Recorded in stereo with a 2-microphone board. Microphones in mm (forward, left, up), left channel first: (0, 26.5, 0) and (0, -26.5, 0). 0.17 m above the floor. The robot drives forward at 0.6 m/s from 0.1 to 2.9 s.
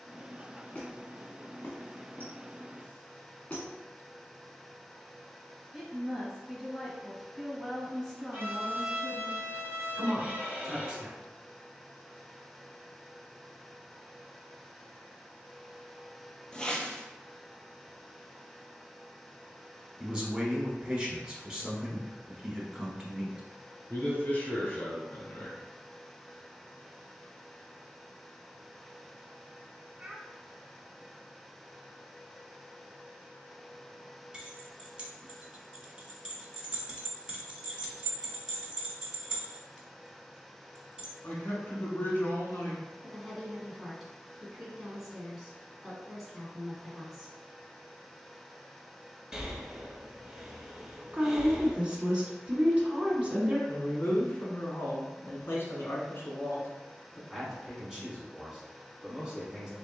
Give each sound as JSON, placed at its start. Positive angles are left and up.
{"t": 0.8, "sound": "a squeak", "side_deg": 30, "distance_m": 1.2}
{"t": 5.7, "sound": "a woman speaking", "side_deg": -5, "distance_m": 1.1}
{"t": 8.3, "sound": "a violin", "side_deg": -40, "distance_m": 1.0}
{"t": 9.9, "sound": "a man speaking", "side_deg": -20, "distance_m": 1.4}
{"t": 16.5, "sound": "a whoosh", "side_deg": 15, "distance_m": 0.6}
{"t": 20.0, "sound": "a man speaking", "side_deg": -20, "distance_m": 1.0}
{"t": 23.9, "sound": "a man speaking", "side_deg": 35, "distance_m": 1.9}
{"t": 30.0, "sound": "a child speaking", "side_deg": -25, "distance_m": 1.1}
{"t": 34.3, "sound": "keys jangling", "side_deg": -20, "distance_m": 0.9}
{"t": 41.2, "sound": "a man speaking", "side_deg": 45, "distance_m": 1.6}
{"t": 43.0, "sound": "a woman speaking", "side_deg": -5, "distance_m": 1.3}
{"t": 49.3, "sound": "breathing", "side_deg": -15, "distance_m": 0.8}
{"t": 51.1, "sound": "a woman speaking", "side_deg": -25, "distance_m": 1.1}
{"t": 53.7, "sound": "a man speaking", "side_deg": 50, "distance_m": 1.5}
{"t": 57.3, "sound": "a man speaking", "side_deg": -15, "distance_m": 1.9}